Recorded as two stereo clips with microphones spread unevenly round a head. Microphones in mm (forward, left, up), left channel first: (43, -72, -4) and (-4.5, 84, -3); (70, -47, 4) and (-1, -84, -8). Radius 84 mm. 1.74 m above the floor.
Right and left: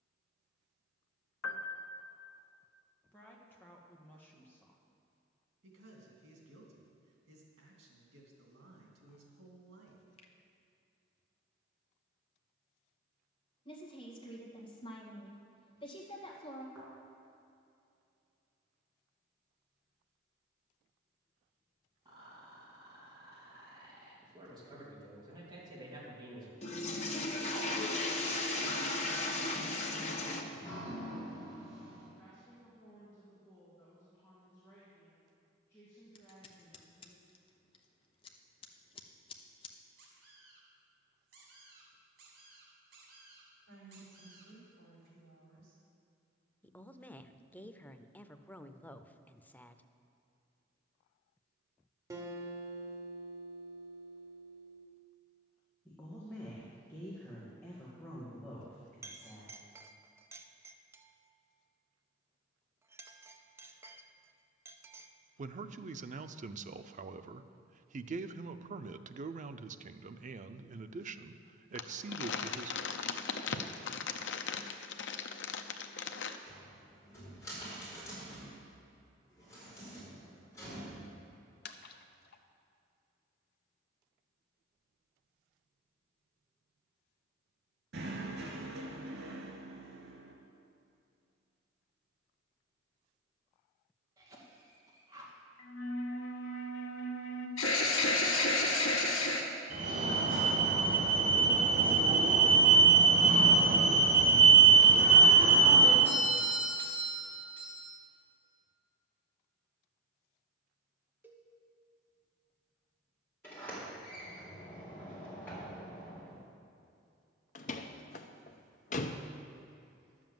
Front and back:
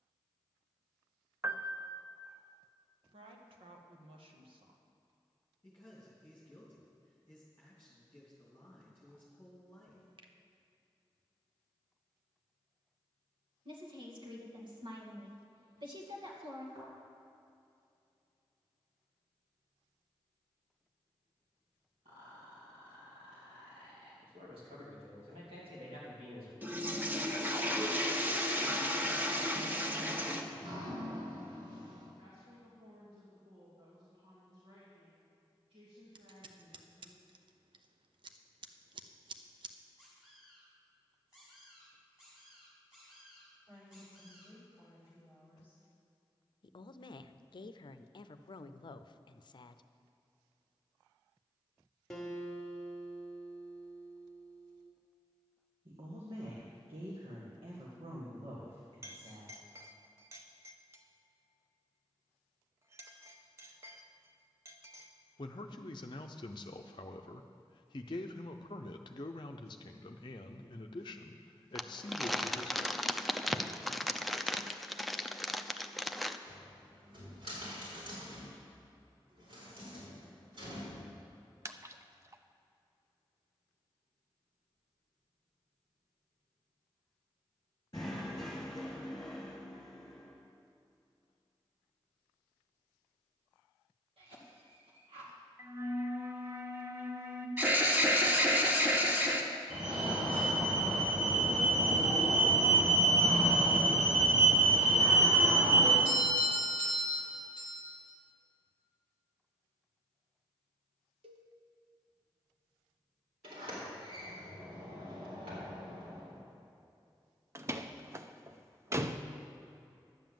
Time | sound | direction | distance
1.4 | a piano | 90° right | 0.8 m
3.1 | a woman speaking | 155° right | 1.4 m
5.6 | a man speaking | 105° left | 3 m
10.2 | a finger snap | 130° right | 0.9 m
13.7 | a woman speaking | 135° right | 2 m
16.8 | a thud | 165° right | 4.5 m
22.1 | a rattle | 175° left | 5 m
24.2 | a man speaking | 175° left | 2.5 m
26.6 | a toilet flushing | 85° right | 1.1 m
30.5 | dripping | 145° right | 5 m
32.2 | a woman speaking | 150° right | 2.5 m
36.1 | scissors | 135° right | 0.7 m
40.0 | a squeak | 120° left | 4 m
43.7 | a woman speaking | 130° left | 5.5 m
46.6 | a woman speaking | 5° left | 0.6 m
52.1 | a guitar | 75° left | 1.3 m
55.9 | a woman speaking | 150° right | 1.7 m
59.0 | a clink | 165° left | 0.6 m
65.4 | a man speaking | 65° left | 0.6 m
71.8 | crumpling | 60° right | 0.7 m
76.5 | a cupboard door | 150° right | 5 m
81.7 | a splash | 95° right | 0.7 m
87.9 | knocking | 95° left | 2 m
94.2 | a cough | straight behind | 2.5 m
95.6 | a flute | 90° right | 1.2 m
97.6 | an alarm | 85° right | 1.7 m
99.7 | a fire alarm | 150° left | 3 m
106.0 | a doorbell | 155° right | 2.5 m
111.2 | a cowbell | 175° right | 1.0 m
113.4 | a sliding door | 155° right | 3.5 m
117.5 | a door slam | 100° right | 0.7 m